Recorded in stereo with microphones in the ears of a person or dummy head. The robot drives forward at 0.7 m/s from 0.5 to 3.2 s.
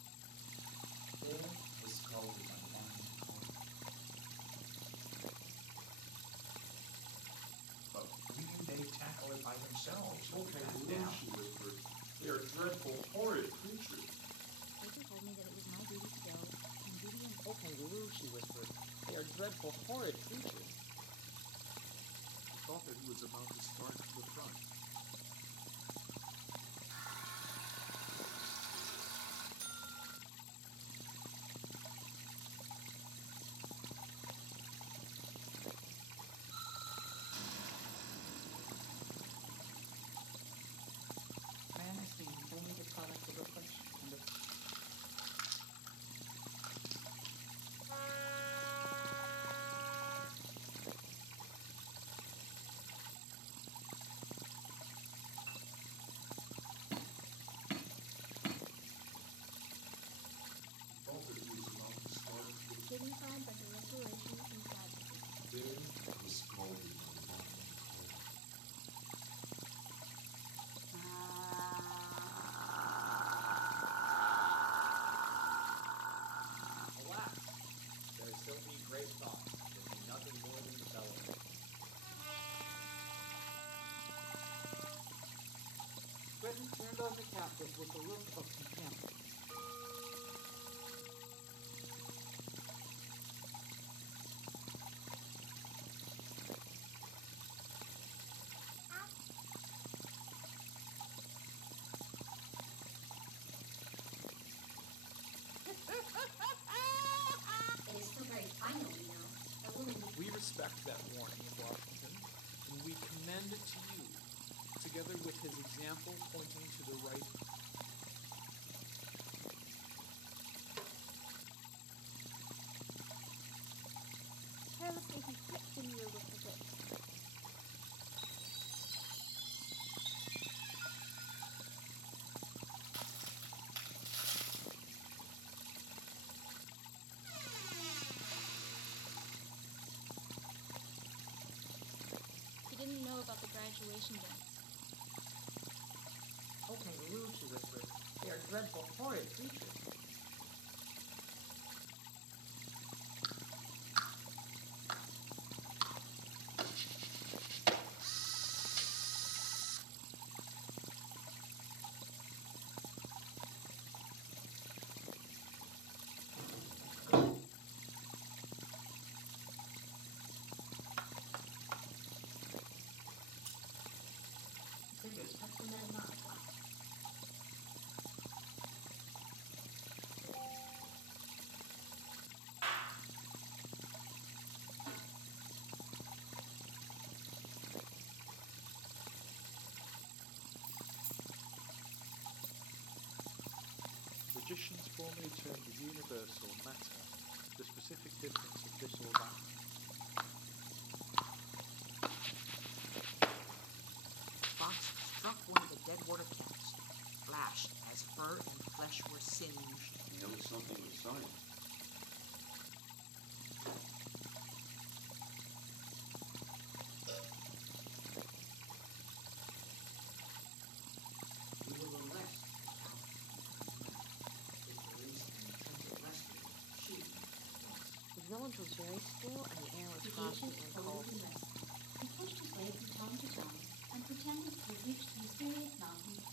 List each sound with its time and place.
1.2 s a man speaking: 80° right, 7 m; by 3.7 s 85° right, 7 m
7.9 s a man speaking: 55° right (ahead or behind), 9 m
10.3 s a man speaking: 45° right (ahead or behind), 7.5 m
14.8 s a woman speaking: 75° left (ahead or behind), 0.6 m
17.4 s a man speaking: 30° left (ahead or behind), 0.7 m
22.5 s a man speaking: 55° right (ahead or behind), 1.1 m
26.9 s a running tap: 70° right (ahead or behind), 3.5 m
29.6 s a buzzer: 65° right (ahead or behind), 7.5 m
36.5 s an explosion: 80° right, 4.5 m
41.7 s a man speaking: 25° right (ahead or behind), 2.0 m
44.3 s crumpling: 85° right, 5 m
47.9 s a trumpet: 40° right (ahead or behind), 9 m
55.5 s a piano: 20° right (ahead or behind), 3.5 m
56.9 s hammering: 10° right (ahead or behind), 5.5 m
60.9 s a man speaking: 75° right (ahead or behind), 5.5 m
62.9 s a woman speaking: 60° right (ahead or behind), 1.4 m
65.5 s a man speaking: 85° right, 4.5 m
70.9 s frying: 60° right (ahead or behind), 2 m
77.0 s a man speaking: 35° right (ahead or behind), 2.5 m
82.0 s a trumpet: 45° right (ahead or behind), 7.5 m
86.4 s a man speaking: 15° right (ahead or behind), 1.4 m
89.5 s a clink: 15° right (ahead or behind), 5 m
98.9 s a child speaking: 10° right (ahead or behind), 0.7 m
105.7 s laughter: 45° right (ahead or behind), 1.1 m
107.9 s a woman speaking: 45° right (ahead or behind), 8.5 m
110.2 s a man speaking: 50° left (ahead or behind), 0.6 m
120.8 s a snare drum: 5° right (ahead or behind), 0.6 m
124.8 s a woman speaking: 15° left (ahead or behind), 0.5 m
128.2 s a chime: 25° right (ahead or behind), 2.5 m
132.8 s a crack: 20° right (ahead or behind), 7.5 m
137.2 s a squeak: 75° right (ahead or behind), 9.5 m
142.7 s a woman speaking: 30° right (ahead or behind), 0.8 m
146.7 s a man speaking: 15° right (ahead or behind), 1.5 m
153.2 s a clap: 60° right (ahead or behind), 2.5 m
158.0 s a camera shutter: 70° right (ahead or behind), 0.5 m
166.4 s a doorbell: 80° right, 4 m
171.0 s knocking: 50° right (ahead or behind), 0.6 m
173.4 s scissors: 35° right (ahead or behind), 4.5 m
174.9 s a woman speaking: 25° left (ahead or behind), 5 m
180.2 s a ringtone: 20° left (ahead or behind), 3 m
182.6 s a clap: 35° right (ahead or behind), 3.5 m
184.9 s a snare drum: 30° right (ahead or behind), 7.5 m
190.6 s keys jangling: 75° right (ahead or behind), 3.5 m
194.3 s a man speaking: 5° right (ahead or behind), 0.7 m
198.3 s a clap: 10° left (ahead or behind), 0.5 m
204.6 s a woman speaking: 80° left, 0.9 m
210.1 s a man speaking: 60° right (ahead or behind), 3 m
213.6 s a door slam: 70° right (ahead or behind), 3.5 m
217.1 s a cowbell: 80° right, 4 m
221.6 s a man speaking: 65° right (ahead or behind), 6 m
228.2 s a woman speaking: 10° left (ahead or behind), 0.8 m
230.0 s a woman speaking: 30° right (ahead or behind), 8.5 m